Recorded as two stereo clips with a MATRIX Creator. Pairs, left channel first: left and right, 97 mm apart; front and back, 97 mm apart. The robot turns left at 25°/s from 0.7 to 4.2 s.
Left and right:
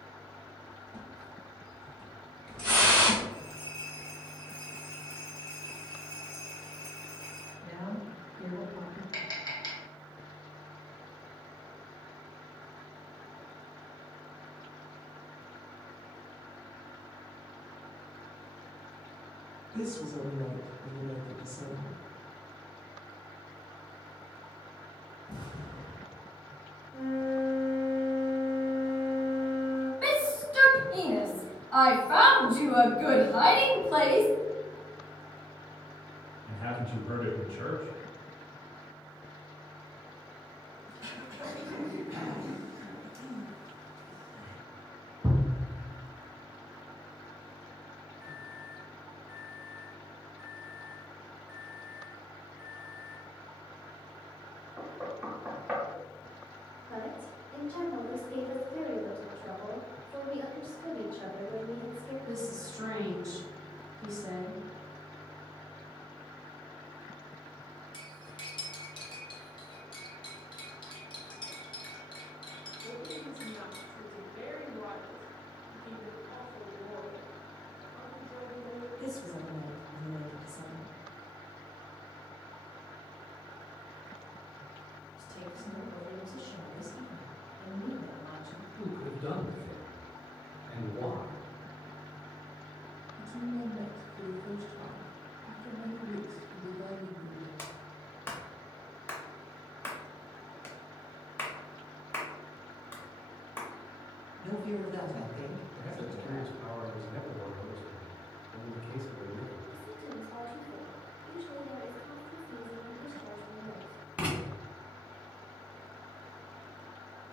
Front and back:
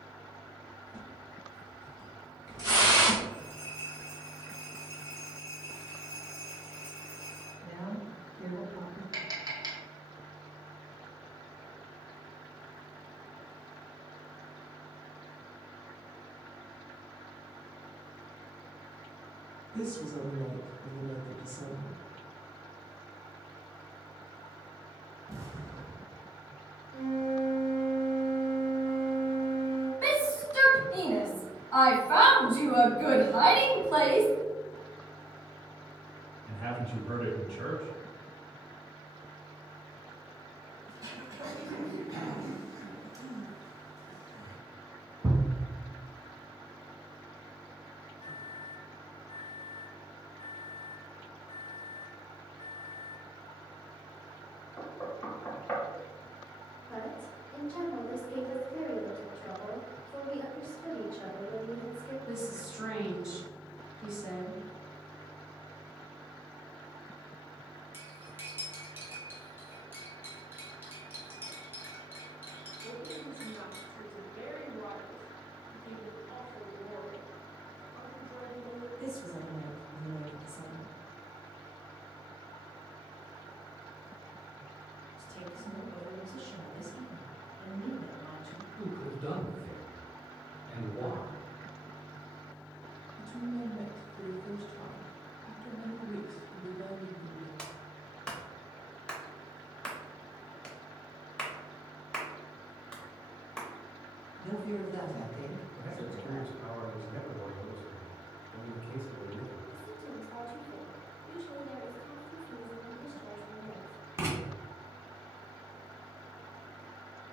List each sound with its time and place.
0.9 s a splash: 155° right, 1.9 m; by 3.2 s 150° left, 1.9 m
3.3 s a bell: 70° left, 1.5 m; by 7.5 s 50° left, 1.5 m
7.6 s a woman speaking: 175° left, 1.6 m
9.1 s tapping: 130° left, 0.8 m
19.7 s a woman speaking: 110° left, 1.8 m
25.3 s an explosion: 125° left, 0.7 m
26.9 s a flute: 165° left, 1.7 m
30.0 s a shout: 35° left, 1.6 m
36.5 s a man speaking: 105° left, 2.0 m
40.9 s throat clearing: 145° right, 1.0 m
45.2 s a thud: 135° right, 0.7 m
48.2 s a microwave: 165° right, 1.4 m
54.8 s knocking: 30° right, 0.7 m
56.9 s a woman speaking: 55° left, 1.4 m
62.3 s a woman speaking: 100° right, 1.3 m
67.9 s cutlery clinking: 115° left, 1.0 m
72.8 s a woman speaking: 150° left, 0.9 m
79.0 s a woman speaking: 100° left, 1.6 m
85.2 s a woman speaking: 80° left, 1.4 m
88.8 s a man speaking: 60° left, 1.4 m
93.2 s a woman speaking: 75° right, 1.0 m
97.6 s a clap: 70° left, 0.7 m
104.4 s a man speaking: 10° left, 1.5 m
105.8 s a man speaking: 160° left, 0.9 m
109.7 s a woman speaking: 70° left, 1.2 m
114.2 s writing: 155° right, 0.8 m